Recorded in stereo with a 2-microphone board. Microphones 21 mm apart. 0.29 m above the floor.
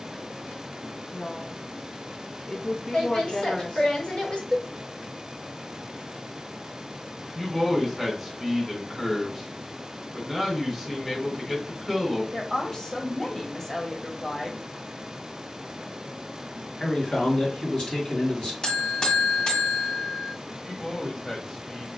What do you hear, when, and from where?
1.1 s a woman speaking: 30° left (ahead or behind), 1.1 m
2.9 s a woman speaking: 55° left (ahead or behind), 2 m
4.5 s a cowbell: 10° right (ahead or behind), 1.0 m
7.3 s a man speaking: centre (ahead or behind), 2.5 m
12.3 s a woman speaking: 20° left (ahead or behind), 1.0 m
16.8 s a man speaking: 50° left (ahead or behind), 2 m
18.6 s a buzzer: 40° left (ahead or behind), 1.2 m
20.6 s a man speaking: 30° left (ahead or behind), 1.4 m